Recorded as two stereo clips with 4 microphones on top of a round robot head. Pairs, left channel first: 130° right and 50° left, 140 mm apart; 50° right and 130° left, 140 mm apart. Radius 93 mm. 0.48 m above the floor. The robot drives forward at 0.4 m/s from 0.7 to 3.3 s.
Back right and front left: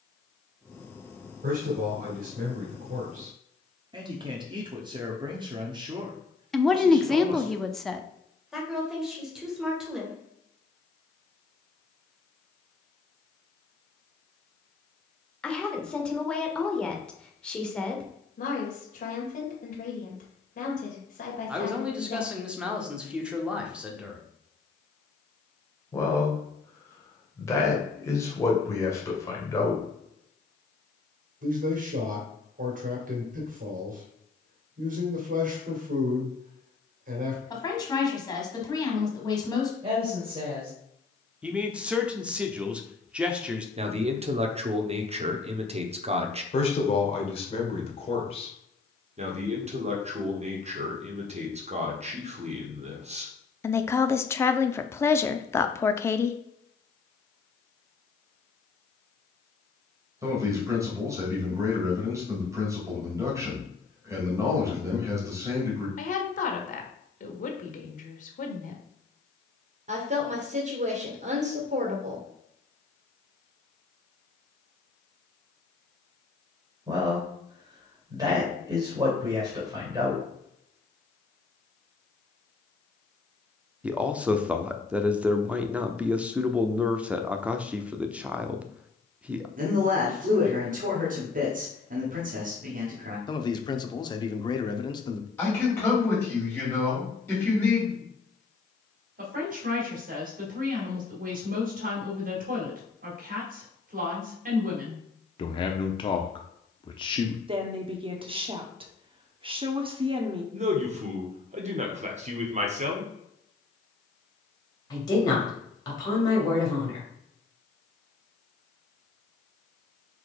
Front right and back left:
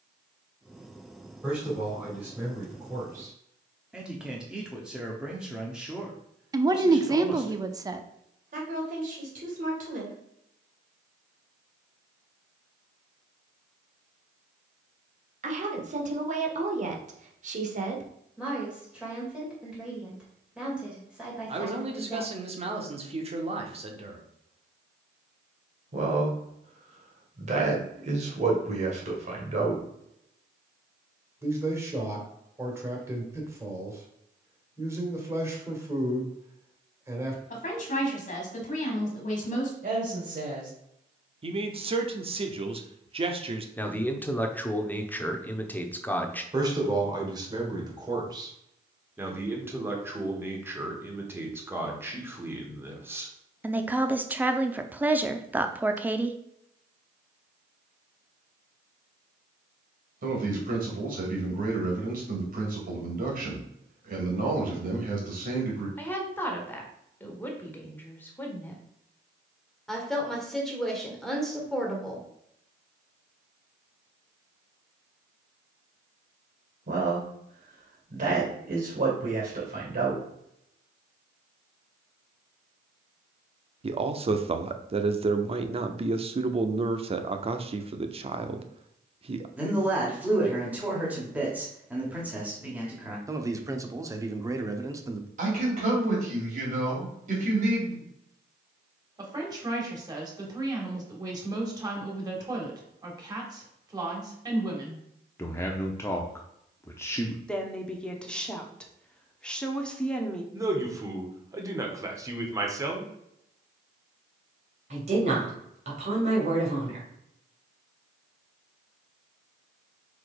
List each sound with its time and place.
1.4 s a man speaking: 50° left, 2.5 m; by 3.4 s 65° left, 2.5 m
3.9 s a man speaking: 50° left, 1.2 m
6.5 s a woman speaking: 145° left, 0.8 m
8.5 s a woman speaking: 135° left, 2.5 m
15.4 s a woman speaking: 150° left, 1.4 m
18.4 s a woman speaking: 150° right, 2 m
21.5 s a man speaking: 130° left, 1.5 m
25.9 s a man speaking: 165° left, 2 m
31.4 s a man speaking: 60° left, 2 m
37.5 s a woman speaking: 70° right, 1.6 m
39.8 s a woman speaking: 100° left, 2 m
41.4 s a man speaking: 130° left, 1.1 m
43.8 s a man speaking: 25° left, 1.0 m
46.5 s a man speaking: 170° right, 2.0 m
49.2 s a man speaking: 60° left, 1.7 m
53.6 s a woman speaking: 170° right, 0.7 m
60.2 s a man speaking: 120° left, 2.5 m
66.0 s a woman speaking: 125° right, 1.6 m
69.9 s a woman speaking: 35° left, 2 m
76.9 s a man speaking: 115° left, 3 m
83.8 s a man speaking: 125° left, 0.8 m
89.6 s a man speaking: 50° left, 1.8 m
93.3 s a man speaking: 175° right, 1.0 m
95.4 s a man speaking: 155° left, 3.5 m
99.2 s a woman speaking: 70° left, 2.5 m
105.4 s a man speaking: 110° right, 0.8 m
107.5 s a woman speaking: 30° left, 1.2 m
110.5 s a man speaking: 65° left, 1.5 m
114.9 s a woman speaking: 170° left, 2.5 m